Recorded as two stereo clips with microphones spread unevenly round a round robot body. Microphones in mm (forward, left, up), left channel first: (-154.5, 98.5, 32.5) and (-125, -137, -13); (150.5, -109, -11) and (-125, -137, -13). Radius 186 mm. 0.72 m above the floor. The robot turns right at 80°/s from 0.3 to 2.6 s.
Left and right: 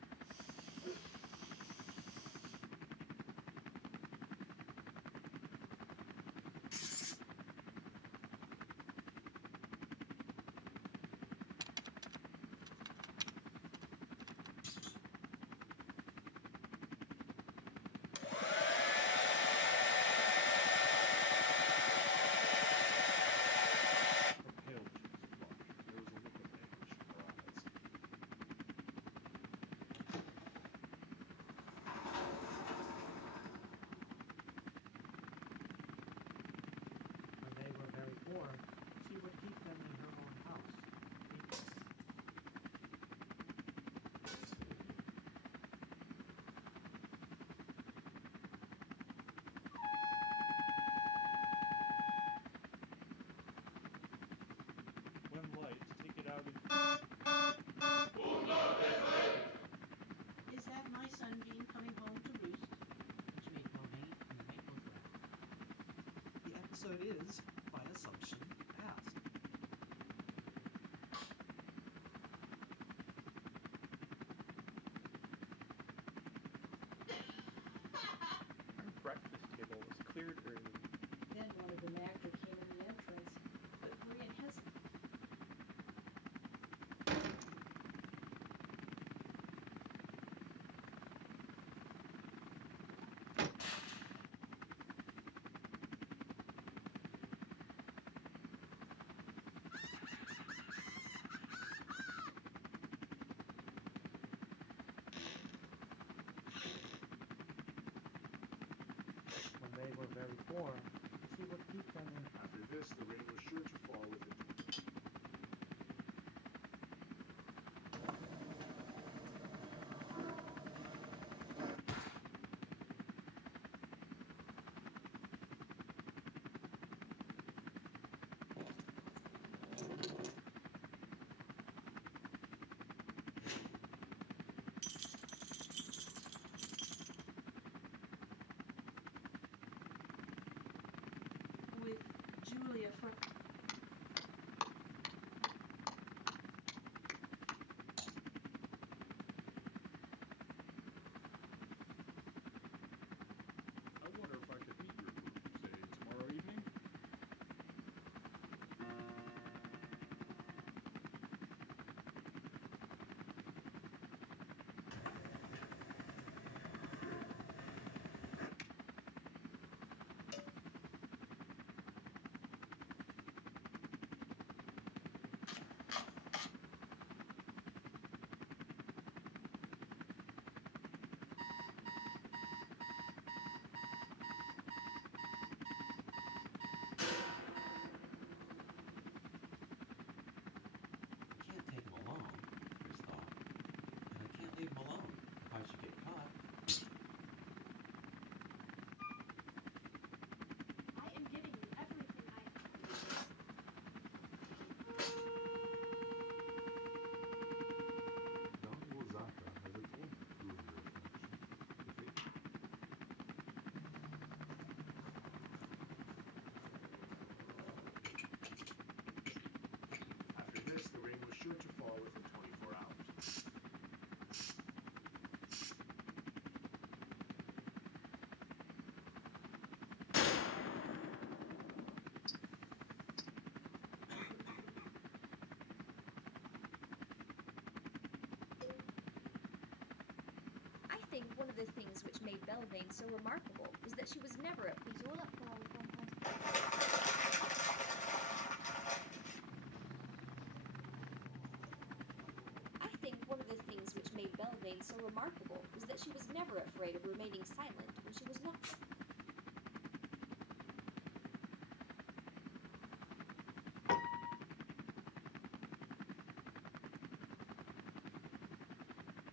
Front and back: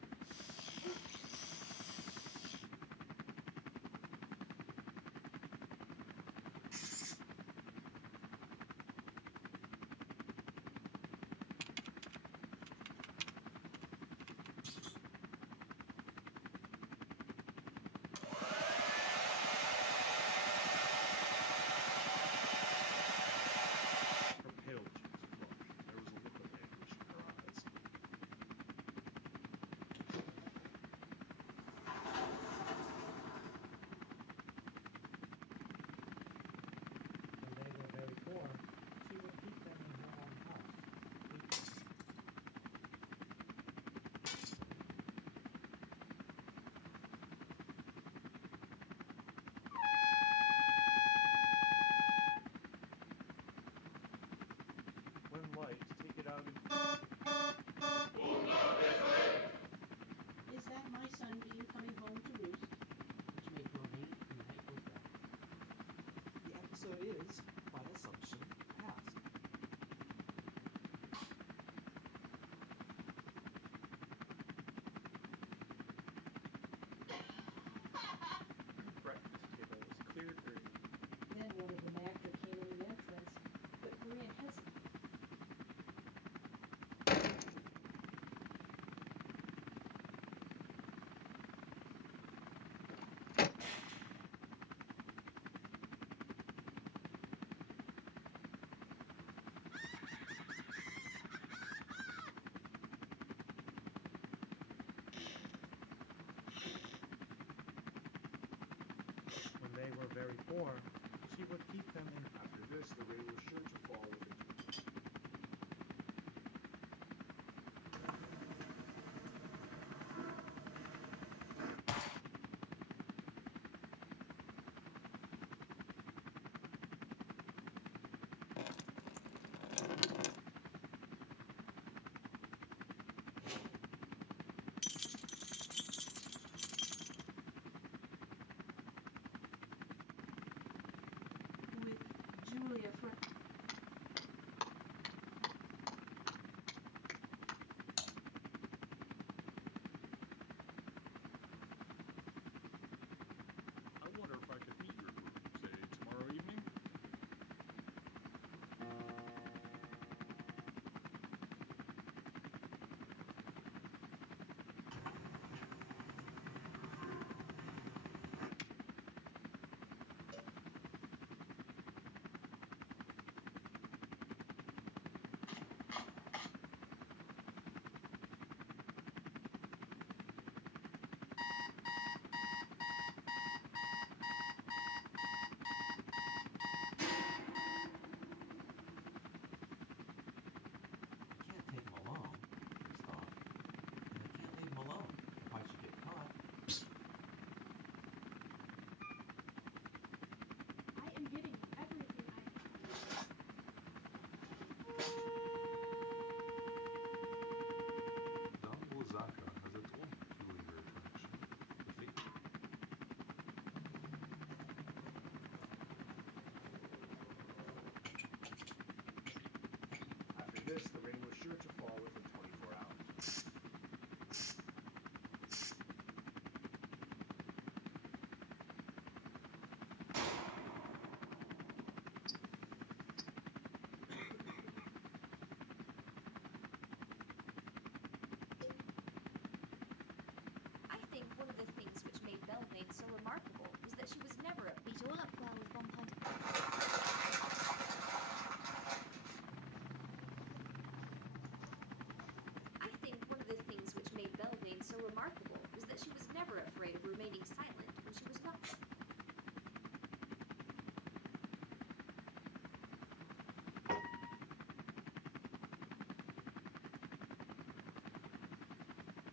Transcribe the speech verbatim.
Is that my sunbeam coming home to roost? Which may provide night or that. The episode is, by assumption, past. Our breakfast table was cleared early. Then one of the Magter came in the entrance, but Brian hesitated. When they were very poor, she would keep them in. After this, the rain was sure to fall within two years. With Julia for I wonder if I could meet your group, say tomorrow evening? I can't take him alone, Chris thought. And I can't leave him alone if I should get caught. I am getting you everything I Valuable Zaka has its own peculiar attraction. The fa After this, the rain was sure to fall within twenty-four hours. I think one of the things which made Belvane so remarkable was that she was never a beat all up well with one pint of I think one of the things which made Belvane so remarkable was that she was never afraid of remaining silent when she was not.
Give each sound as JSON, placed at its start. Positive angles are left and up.
{"t": 0.8, "sound": "a sneeze", "azimuth_deg": 15, "distance_m": 2.0}
{"t": 6.7, "sound": "writing", "azimuth_deg": 125, "distance_m": 3.0}
{"t": 11.6, "sound": "typing on a keyboard", "azimuth_deg": -160, "distance_m": 0.7}
{"t": 14.6, "sound": "a clunk", "azimuth_deg": 135, "distance_m": 4.0}
{"t": 18.1, "sound": "a hair dryer", "azimuth_deg": 140, "distance_m": 1.5}
{"t": 24.4, "sound": "a man speaking", "azimuth_deg": 25, "distance_m": 1.4}
{"t": 29.9, "sound": "a drawer", "azimuth_deg": 75, "distance_m": 3.0}
{"t": 31.4, "sound": "a sliding door", "azimuth_deg": 60, "distance_m": 0.9}
{"t": 37.4, "sound": "a man speaking", "azimuth_deg": 115, "distance_m": 2.0}
{"t": 41.5, "sound": "breaking glass", "azimuth_deg": 0, "distance_m": 1.5}
{"t": 44.6, "sound": "a splash", "azimuth_deg": 125, "distance_m": 7.0}
{"t": 49.7, "sound": "a trumpet", "azimuth_deg": 20, "distance_m": 0.5}
{"t": 55.3, "sound": "a man speaking", "azimuth_deg": 65, "distance_m": 1.1}
{"t": 56.7, "sound": "an alarm", "azimuth_deg": 110, "distance_m": 5.0}
{"t": 58.1, "sound": "a shout", "azimuth_deg": 55, "distance_m": 2.0}
{"t": 60.5, "sound": "a man speaking", "azimuth_deg": 90, "distance_m": 6.0}
{"t": 66.5, "sound": "a man speaking", "azimuth_deg": 110, "distance_m": 2.5}
{"t": 71.1, "sound": "a snare drum", "azimuth_deg": 135, "distance_m": 2.5}
{"t": 77.1, "sound": "laughter", "azimuth_deg": 130, "distance_m": 4.5}
{"t": 78.8, "sound": "a man speaking", "azimuth_deg": -170, "distance_m": 1.3}
{"t": 81.3, "sound": "a woman speaking", "azimuth_deg": 100, "distance_m": 5.5}
{"t": 87.1, "sound": "a door slam", "azimuth_deg": -50, "distance_m": 0.8}
{"t": 93.6, "sound": "a gunshot", "azimuth_deg": 115, "distance_m": 3.0}
{"t": 99.7, "sound": "laughter", "azimuth_deg": 120, "distance_m": 8.5}
{"t": 105.1, "sound": "a squeak", "azimuth_deg": 75, "distance_m": 2.5}
{"t": 109.6, "sound": "a man speaking", "azimuth_deg": 10, "distance_m": 1.1}
{"t": 112.4, "sound": "a man speaking", "azimuth_deg": 105, "distance_m": 6.0}
{"t": 114.6, "sound": "a clink", "azimuth_deg": 110, "distance_m": 3.0}
{"t": 117.9, "sound": "a sliding door", "azimuth_deg": -145, "distance_m": 1.6}
{"t": 121.9, "sound": "a gunshot", "azimuth_deg": 30, "distance_m": 1.0}
{"t": 128.6, "sound": "dripping", "azimuth_deg": -10, "distance_m": 0.8}
{"t": 133.4, "sound": "a whoosh", "azimuth_deg": 125, "distance_m": 7.0}
{"t": 134.8, "sound": "keys jangling", "azimuth_deg": -85, "distance_m": 1.2}
{"t": 141.7, "sound": "a woman speaking", "azimuth_deg": 115, "distance_m": 6.5}
{"t": 143.2, "sound": "a clap", "azimuth_deg": 65, "distance_m": 0.9}
{"t": 148.0, "sound": "typing on a keyboard", "azimuth_deg": -20, "distance_m": 2.0}
{"t": 154.0, "sound": "a man speaking", "azimuth_deg": 40, "distance_m": 0.7}
{"t": 158.8, "sound": "a piano", "azimuth_deg": 110, "distance_m": 7.5}
{"t": 164.9, "sound": "a sliding door", "azimuth_deg": 125, "distance_m": 5.5}
{"t": 168.6, "sound": "a finger snap", "azimuth_deg": 45, "distance_m": 0.8}
{"t": 170.3, "sound": "a cowbell", "azimuth_deg": 110, "distance_m": 0.6}
{"t": 175.5, "sound": "chopping", "azimuth_deg": 90, "distance_m": 1.0}
{"t": 181.4, "sound": "an alarm clock", "azimuth_deg": -10, "distance_m": 1.2}
{"t": 187.0, "sound": "a gunshot", "azimuth_deg": 120, "distance_m": 8.0}
{"t": 191.3, "sound": "a man speaking", "azimuth_deg": 90, "distance_m": 5.0}
{"t": 196.7, "sound": "a clunk", "azimuth_deg": 100, "distance_m": 1.6}
{"t": 199.0, "sound": "a flute", "azimuth_deg": 120, "distance_m": 4.0}
{"t": 200.9, "sound": "a woman speaking", "azimuth_deg": 95, "distance_m": 6.0}
{"t": 202.6, "sound": "cutlery clinking", "azimuth_deg": 125, "distance_m": 4.5}
{"t": 204.8, "sound": "a violin", "azimuth_deg": 100, "distance_m": 7.5}
{"t": 208.6, "sound": "a man speaking", "azimuth_deg": -5, "distance_m": 2.0}
{"t": 212.2, "sound": "a snare drum", "azimuth_deg": 135, "distance_m": 5.0}
{"t": 213.7, "sound": "footsteps", "azimuth_deg": 70, "distance_m": 1.8}
{"t": 218.0, "sound": "a pop", "azimuth_deg": 95, "distance_m": 7.0}
{"t": 220.3, "sound": "a man speaking", "azimuth_deg": 105, "distance_m": 5.0}
{"t": 223.2, "sound": "a hiss", "azimuth_deg": -95, "distance_m": 1.0}
{"t": 230.1, "sound": "a gunshot", "azimuth_deg": 140, "distance_m": 0.6}
{"t": 232.3, "sound": "ticking", "azimuth_deg": 105, "distance_m": 8.0}
{"t": 234.1, "sound": "a cough", "azimuth_deg": 120, "distance_m": 8.0}
{"t": 238.6, "sound": "a cowbell", "azimuth_deg": 105, "distance_m": 7.0}
{"t": 240.9, "sound": "a woman speaking", "azimuth_deg": 150, "distance_m": 1.4}
{"t": 244.9, "sound": "a woman speaking", "azimuth_deg": -25, "distance_m": 1.0}
{"t": 246.2, "sound": "crushing", "azimuth_deg": 160, "distance_m": 1.6}
{"t": 249.5, "sound": "footsteps", "azimuth_deg": 105, "distance_m": 1.4}
{"t": 252.8, "sound": "a woman speaking", "azimuth_deg": -140, "distance_m": 2.0}
{"t": 258.6, "sound": "tearing paper", "azimuth_deg": 125, "distance_m": 6.0}
{"t": 263.9, "sound": "a piano", "azimuth_deg": 130, "distance_m": 1.1}